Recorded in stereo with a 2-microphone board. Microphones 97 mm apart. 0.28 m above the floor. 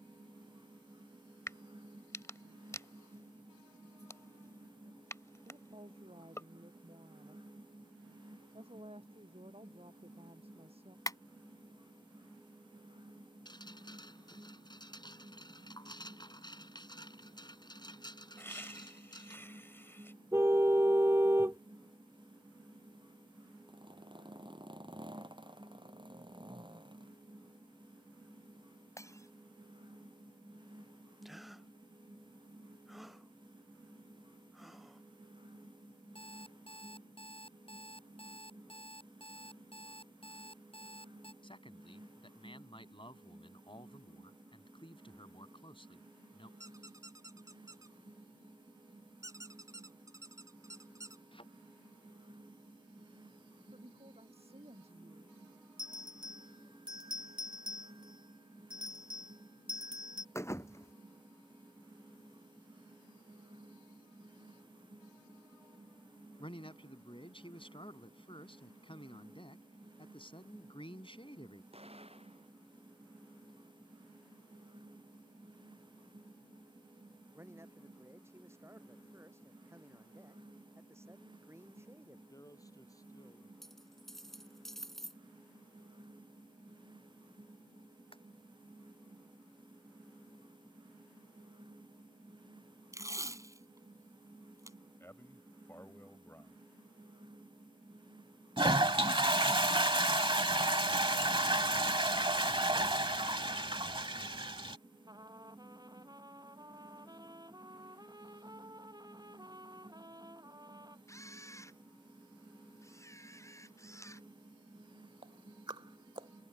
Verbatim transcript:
Hold your eyes and look more on it. As a last resort, I'll drop the bombs myself. Secondly, that man might love woman all the more, and cleave to her more closely. Note. But behold, I say unto you, running up to the bridge, he was startled at first at coming on deck at the sudden green shade of it. Running up to the bridge, he was startled at first at coming on deck at the sudden green shade of it. Girls stood still. Abby Farwell Brown.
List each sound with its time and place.
1.5 s a crack: 30° left (ahead or behind)
5.5 s a woman speaking: 75° right (ahead or behind)
11.1 s a clap: 35° left (ahead or behind)
13.4 s dripping: 45° left (ahead or behind)
18.4 s laughter: 25° left (ahead or behind)
20.3 s a car horn: 25° right (ahead or behind)
23.7 s a zipper: 50° right (ahead or behind)
29.0 s breaking glass: 30° left (ahead or behind)
31.2 s a gasp: centre (ahead or behind)
36.1 s an alarm clock: 65° left (ahead or behind)
41.4 s a man speaking: 60° left (ahead or behind)
46.6 s a squeak: 35° right (ahead or behind)
51.3 s a thud: 60° left (ahead or behind)
53.7 s a woman speaking: 85° right
55.8 s a bell: 55° right (ahead or behind)
60.4 s a thud: 30° left (ahead or behind)
66.4 s a man speaking: 60° left (ahead or behind)
71.7 s an explosion: 80° right
77.3 s a man speaking: 25° right (ahead or behind)
82.3 s a man speaking: 35° left (ahead or behind)
83.6 s a dropped coin: 5° left (ahead or behind)
88.1 s a clap: 65° left (ahead or behind)
92.9 s tape being pulled: 30° right (ahead or behind)
95.0 s a man speaking: 25° left (ahead or behind)
98.6 s a toilet flushing: 55° right (ahead or behind)
105.1 s a trumpet: 40° right (ahead or behind)
111.1 s a camera shutter: 30° left (ahead or behind)
115.2 s ticking: 55° right (ahead or behind)